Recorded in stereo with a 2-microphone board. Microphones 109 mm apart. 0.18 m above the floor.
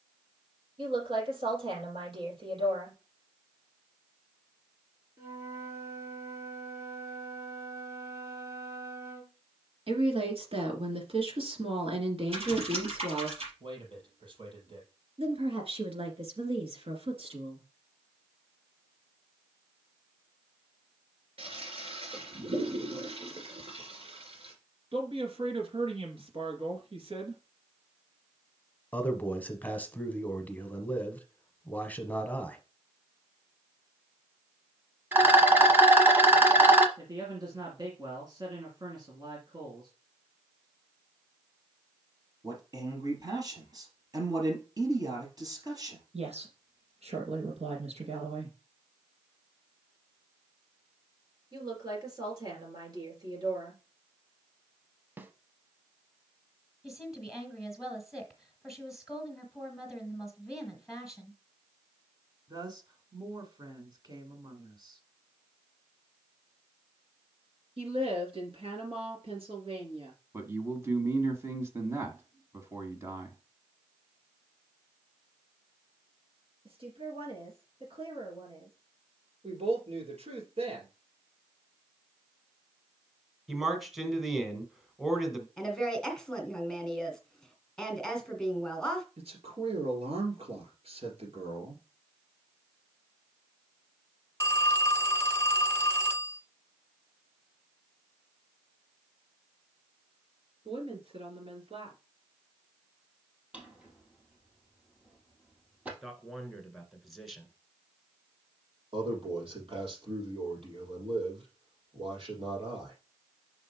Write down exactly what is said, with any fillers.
You look like a sultana, my dear Theodora. It relates that when the fish was small and in danger of being swallowed. Wait a bit, persuaded Dick. Then perhaps she would like this valise for a footstool. Don't be afraid of hurting him, Spargo, he said. Other boys had passed through the ordeal and lived. Why should not I? If the oven does not bake well, set in a furnace of live coals. What angry passions, and what an idiotic discussion. Yes, shortly replied Mister Galloway. You look like a sultana, my dear Theodora. She seemed to be angry as well as sick, for she was scolding her poor mother in the most vehement fashion. Thus more friends came among us. He lived in Panama, Pennsylvania. But you will do meaner things than that before you die. The stupider one is, the clearer one is. We both knew the truth then. He marched into the inn, ordered the... And a very excellent young man he is. And as for being well off... It's a queer alarm clock, said the girl. The women sit on the men's lap. Doc wondered about the position. Other boys had passed through the ordeal and lived. Why should not I?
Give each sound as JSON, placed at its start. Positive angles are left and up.
{"t": 0.8, "sound": "a woman speaking", "side_deg": -55, "distance_m": 5.5}
{"t": 5.2, "sound": "a flute", "side_deg": -30, "distance_m": 3.0}
{"t": 9.9, "sound": "a woman speaking", "side_deg": -60, "distance_m": 2.5}
{"t": 12.3, "sound": "typing on a keyboard", "side_deg": -65, "distance_m": 4.0}
{"t": 13.6, "sound": "a man speaking", "side_deg": -50, "distance_m": 5.5}
{"t": 15.2, "sound": "a woman speaking", "side_deg": -65, "distance_m": 2.0}
{"t": 21.4, "sound": "a toilet flushing", "side_deg": -65, "distance_m": 2.5}
{"t": 24.9, "sound": "a man speaking", "side_deg": -60, "distance_m": 2.5}
{"t": 28.9, "sound": "a man speaking", "side_deg": 15, "distance_m": 1.0}
{"t": 35.1, "sound": "a rattle", "side_deg": -20, "distance_m": 1.3}
{"t": 37.0, "sound": "a man speaking", "side_deg": -40, "distance_m": 2.0}
{"t": 42.4, "sound": "a man speaking", "side_deg": -35, "distance_m": 4.0}
{"t": 46.1, "sound": "a woman speaking", "side_deg": -75, "distance_m": 4.5}
{"t": 51.5, "sound": "a woman speaking", "side_deg": -40, "distance_m": 4.0}
{"t": 55.2, "sound": "a snare drum", "side_deg": -20, "distance_m": 0.8}
{"t": 56.8, "sound": "a woman speaking", "side_deg": -5, "distance_m": 1.8}
{"t": 62.5, "sound": "a woman speaking", "side_deg": -40, "distance_m": 2.0}
{"t": 67.8, "sound": "a woman speaking", "side_deg": -60, "distance_m": 3.5}
{"t": 70.3, "sound": "a man speaking", "side_deg": -25, "distance_m": 1.5}
{"t": 76.7, "sound": "a woman speaking", "side_deg": -60, "distance_m": 3.5}
{"t": 79.4, "sound": "a woman speaking", "side_deg": -70, "distance_m": 4.0}
{"t": 83.5, "sound": "a man speaking", "side_deg": 0, "distance_m": 1.6}
{"t": 85.6, "sound": "a woman speaking", "side_deg": 5, "distance_m": 2.0}
{"t": 89.2, "sound": "a man speaking", "side_deg": -70, "distance_m": 3.0}
{"t": 94.4, "sound": "a phone ringing", "side_deg": 25, "distance_m": 1.1}
{"t": 100.7, "sound": "a woman speaking", "side_deg": -65, "distance_m": 2.5}
{"t": 103.5, "sound": "a drawer", "side_deg": -15, "distance_m": 2.5}
{"t": 106.0, "sound": "a man speaking", "side_deg": 0, "distance_m": 2.0}
{"t": 108.9, "sound": "a man speaking", "side_deg": -60, "distance_m": 5.0}